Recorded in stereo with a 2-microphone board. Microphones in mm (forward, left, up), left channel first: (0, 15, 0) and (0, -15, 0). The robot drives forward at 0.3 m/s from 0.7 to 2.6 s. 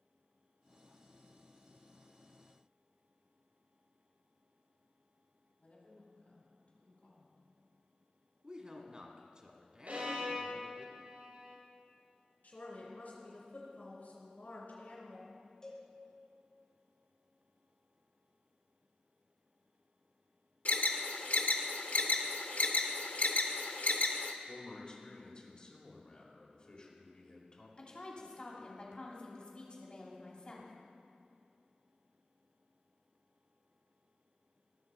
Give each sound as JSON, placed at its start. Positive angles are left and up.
{"t": 5.6, "sound": "a woman speaking", "side_deg": 50, "distance_m": 4.0}
{"t": 8.4, "sound": "a woman speaking", "side_deg": -35, "distance_m": 1.4}
{"t": 9.9, "sound": "a violin", "side_deg": -65, "distance_m": 3.0}
{"t": 12.4, "sound": "a woman speaking", "side_deg": 65, "distance_m": 2.5}
{"t": 15.6, "sound": "a cowbell", "side_deg": 25, "distance_m": 3.0}
{"t": 20.6, "sound": "an alarm", "side_deg": 60, "distance_m": 0.8}
{"t": 24.5, "sound": "a man speaking", "side_deg": 35, "distance_m": 2.0}
{"t": 27.8, "sound": "a woman speaking", "side_deg": 40, "distance_m": 2.5}